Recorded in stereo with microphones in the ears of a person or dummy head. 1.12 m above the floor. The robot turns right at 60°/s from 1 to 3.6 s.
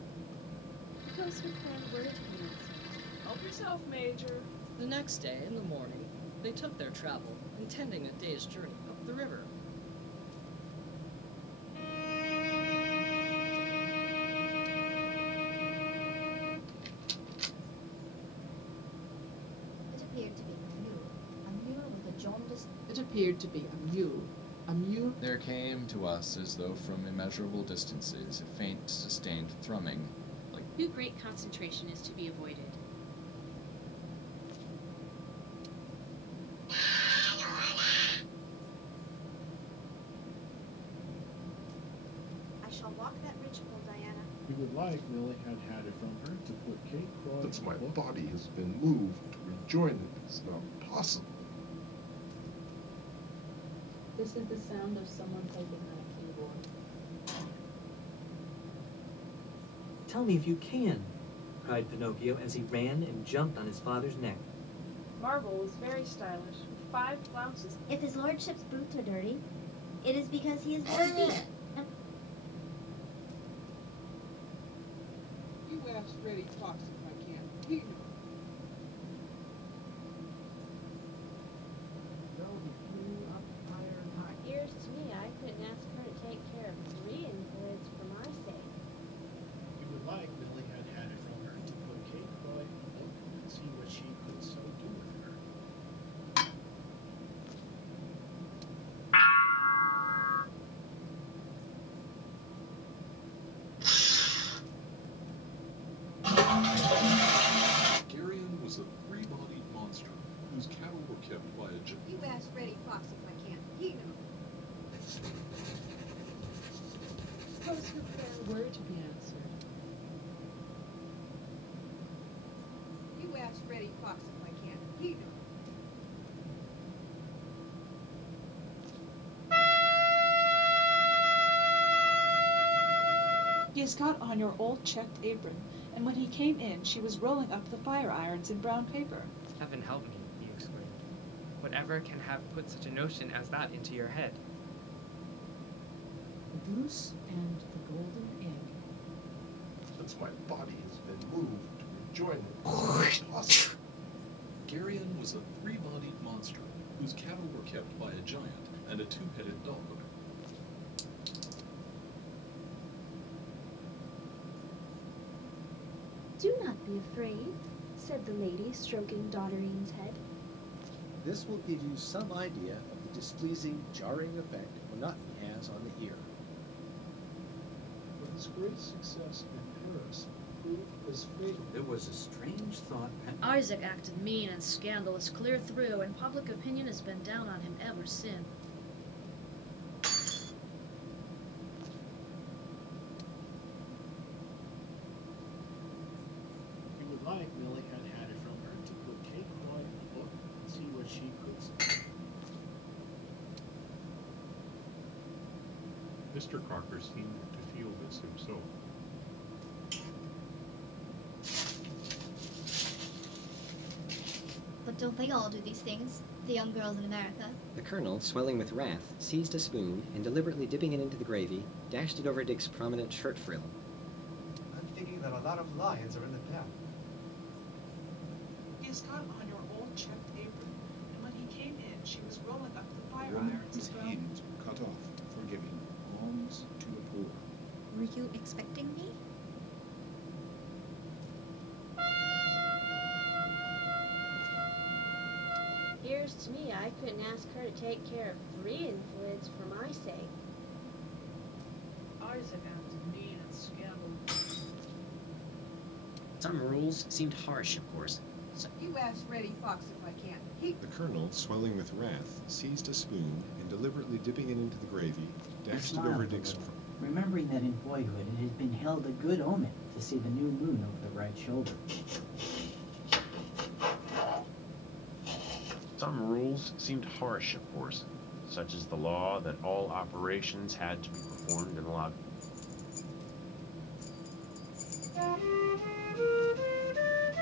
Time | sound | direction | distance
1.1 | a woman speaking | 45° left | 0.7 m
3.2 | a woman speaking | 75° left (ahead or behind) | 1.5 m
4.8 | a man speaking | 40° right (ahead or behind) | 0.6 m
11.8 | a violin | 35° left (ahead or behind) | 0.6 m
16.7 | a rattle | 35° right (ahead or behind) | 1.7 m
19.9 | a woman speaking | 75° right (ahead or behind) | 1.3 m
22.9 | a woman speaking | 30° right (ahead or behind) | 0.9 m
25.2 | a man speaking | 25° left (ahead or behind) | 0.9 m
30.8 | a woman speaking | 50° right (ahead or behind) | 0.9 m
36.7 | a shout | 40° right (ahead or behind) | 3 m
42.6 | a woman speaking | 70° right (ahead or behind) | 1.6 m
44.5 | a man speaking | 30° left (ahead or behind) | 0.7 m
47.4 | a man speaking | 60° right (ahead or behind) | 1.4 m
52.4 | typing on a keyboard | 50° right (ahead or behind) | 3 m
57.3 | a gunshot | 25° left (ahead or behind) | 2 m
60.1 | a man speaking | 45° left (ahead or behind) | 2 m
65.2 | a woman speaking | centre (ahead or behind) | 0.8 m
67.9 | a woman speaking | 35° left (ahead or behind) | 1.3 m
70.8 | a squeak | 25° right (ahead or behind) | 1.6 m
75.7 | a woman speaking | 30° left (ahead or behind) | 0.6 m
82.4 | a man speaking | 55° right (ahead or behind) | 1.0 m
84.4 | a woman speaking | 20° left (ahead or behind) | 1.0 m
89.8 | a man speaking | 55° right (ahead or behind) | 2.5 m
96.4 | dishes clattering | 65° left (ahead or behind) | 0.5 m
99.1 | a bell | 25° left (ahead or behind) | 0.5 m
103.8 | a drill | 30° right (ahead or behind) | 2.5 m
106.2 | a toilet flushing | 25° right (ahead or behind) | 1.1 m
108.1 | a man speaking | 35° right (ahead or behind) | 3 m
112.0 | a woman speaking | 70° right (ahead or behind) | 2 m
114.9 | writing | 25° right (ahead or behind) | 2.0 m
117.5 | a woman speaking | 40° right (ahead or behind) | 2 m
123.2 | a woman speaking | 40° left (ahead or behind) | 1.2 m
129.5 | a trumpet | 60° right (ahead or behind) | 1.7 m
133.8 | a woman speaking | 20° right (ahead or behind) | 0.8 m
139.6 | a man speaking | 65° right (ahead or behind) | 0.6 m
146.5 | a woman speaking | 50° right (ahead or behind) | 1.0 m
150.0 | a man speaking | 40° right (ahead or behind) | 3 m
152.7 | throat clearing | 25° left (ahead or behind) | 0.6 m
154.7 | a man speaking | 50° right (ahead or behind) | 1.3 m
161.0 | a clink | 65° right (ahead or behind) | 2.5 m
166.3 | a woman speaking | 15° right (ahead or behind) | 1.0 m
171.2 | a man speaking | 20° right (ahead or behind) | 0.6 m
178.2 | a man speaking | 35° right (ahead or behind) | 3 m
181.7 | a man speaking | 65° left (ahead or behind) | 2 m
183.4 | a woman speaking | 45° right (ahead or behind) | 0.8 m
190.0 | keys jangling | 70° right (ahead or behind) | 0.7 m
197.0 | a man speaking | 65° left (ahead or behind) | 1.9 m
201.8 | a clink | 20° left (ahead or behind) | 1.4 m
206.3 | a man speaking | 55° right (ahead or behind) | 2 m
209.9 | a buzzer | 60° right (ahead or behind) | 3 m
211.4 | footsteps | 55° right (ahead or behind) | 2.5 m
214.9 | a woman speaking | 40° right (ahead or behind) | 0.8 m
217.8 | a man speaking | 5° right (ahead or behind) | 0.7 m
224.7 | a man speaking | 35° left (ahead or behind) | 2.5 m
228.8 | a woman speaking | 40° right (ahead or behind) | 3 m
233.2 | a man speaking | 55° right (ahead or behind) | 0.8 m
237.9 | a woman speaking | 50° right (ahead or behind) | 0.6 m
242.0 | a trumpet | 30° right (ahead or behind) | 2 m
246.0 | a woman speaking | 25° right (ahead or behind) | 1.5 m
252.2 | a woman speaking | 45° left (ahead or behind) | 2.5 m
254.3 | keys jangling | 35° left (ahead or behind) | 2.5 m
256.4 | a man speaking | 65° left (ahead or behind) | 0.7 m
258.8 | a woman speaking | 40° left (ahead or behind) | 2.5 m
260.8 | a man speaking | 70° right (ahead or behind) | 0.6 m
265.7 | a man speaking | 20° left (ahead or behind) | 1.4 m
271.7 | chopping | 35° left (ahead or behind) | 1.7 m
276.0 | a man speaking | 5° left (ahead or behind) | 0.5 m
281.1 | keys jangling | 80° left | 0.8 m
285.1 | a flute | 60° right (ahead or behind) | 1.5 m